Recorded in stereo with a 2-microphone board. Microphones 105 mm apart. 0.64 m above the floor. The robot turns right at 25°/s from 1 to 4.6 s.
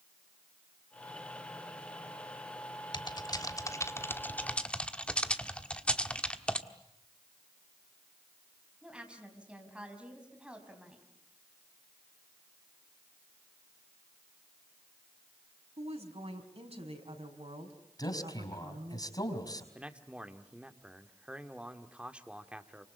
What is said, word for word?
No action of this young prodigy was withheld from Mike. Who was going into the other world? Dusk came on, and still no sign. The next morning, he met Vern, hurrying along the Kosh walk after a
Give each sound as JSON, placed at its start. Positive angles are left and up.
{"t": 2.9, "sound": "typing on a keyboard", "side_deg": 45, "distance_m": 1.3}
{"t": 8.8, "sound": "a woman speaking", "side_deg": -10, "distance_m": 5.0}
{"t": 15.8, "sound": "a woman speaking", "side_deg": -70, "distance_m": 4.5}
{"t": 18.0, "sound": "a man speaking", "side_deg": 35, "distance_m": 4.5}
{"t": 19.8, "sound": "a man speaking", "side_deg": -10, "distance_m": 1.8}